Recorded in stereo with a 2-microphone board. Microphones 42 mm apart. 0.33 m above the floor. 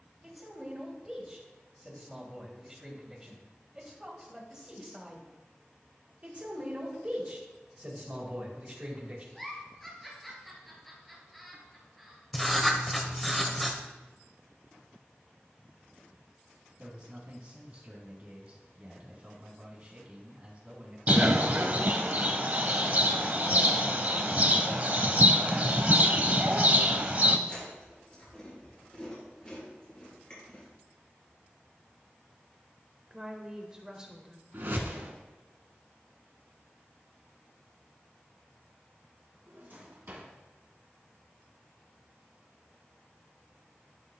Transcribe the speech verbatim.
It's a little beach, said the small boy with extreme conviction. Its rocks like the seaside. It's a little beach, said the small boy with extreme conviction. There was nothing sinister in the gaze, yet I felt my body shaking as though in a... Dry leaves rustled.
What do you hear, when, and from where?
0.2 s a man speaking: 15° right (ahead or behind), 1.8 m
6.2 s a man speaking: 35° right (ahead or behind), 1.7 m
9.3 s a giggle: 5° left (ahead or behind), 1.9 m
12.3 s writing: centre (ahead or behind), 0.8 m
16.8 s a man speaking: 30° right (ahead or behind), 2.5 m
21.1 s a bird: 35° right (ahead or behind), 0.6 m
27.5 s chewing: 25° left (ahead or behind), 3.5 m
33.1 s a woman speaking: 15° right (ahead or behind), 0.8 m
34.5 s a whoosh: 55° right (ahead or behind), 1.0 m
39.5 s a drawer: 50° right (ahead or behind), 1.8 m